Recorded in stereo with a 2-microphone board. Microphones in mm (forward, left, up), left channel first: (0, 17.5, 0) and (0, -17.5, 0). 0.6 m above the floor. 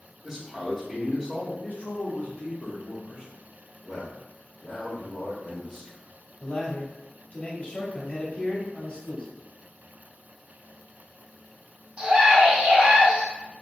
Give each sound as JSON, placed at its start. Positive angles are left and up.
{"t": 0.2, "sound": "a man speaking", "side_deg": 5, "distance_m": 1.3}
{"t": 1.6, "sound": "a man speaking", "side_deg": 55, "distance_m": 1.1}
{"t": 3.8, "sound": "a man speaking", "side_deg": 25, "distance_m": 1.6}
{"t": 6.4, "sound": "a man speaking", "side_deg": 30, "distance_m": 1.1}
{"t": 12.0, "sound": "a scream", "side_deg": -20, "distance_m": 1.4}